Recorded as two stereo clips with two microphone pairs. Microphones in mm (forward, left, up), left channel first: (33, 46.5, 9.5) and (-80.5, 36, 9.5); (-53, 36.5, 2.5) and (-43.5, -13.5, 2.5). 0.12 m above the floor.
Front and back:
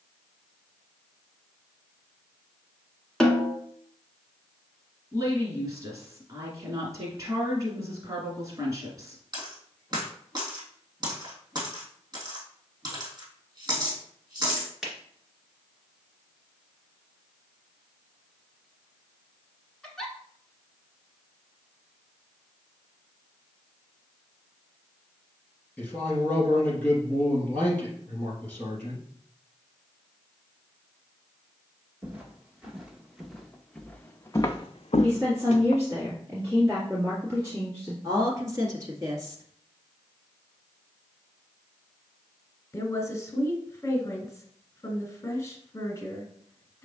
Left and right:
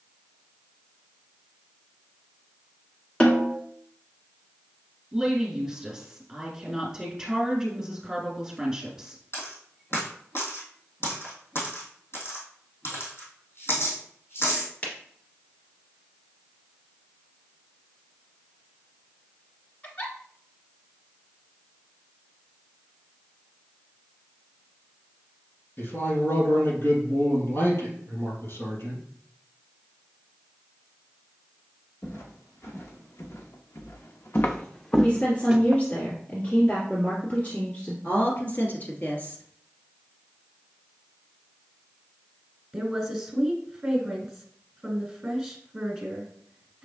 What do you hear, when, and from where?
3.2 s a snare drum: 85° left, 1.1 m
5.1 s a woman speaking: 150° right, 1.6 m
9.3 s a dropped coin: 130° left, 2.5 m
14.8 s a finger snap: 105° left, 1.9 m
19.8 s a giggle: 90° left, 1.1 m
25.8 s a man speaking: 85° left, 3 m
32.0 s footsteps: 110° left, 1.9 m; by 35.8 s 15° right, 0.8 m
35.0 s a woman speaking: 130° left, 1.9 m
38.0 s a woman speaking: 135° left, 1.6 m
42.7 s a woman speaking: straight ahead, 1.5 m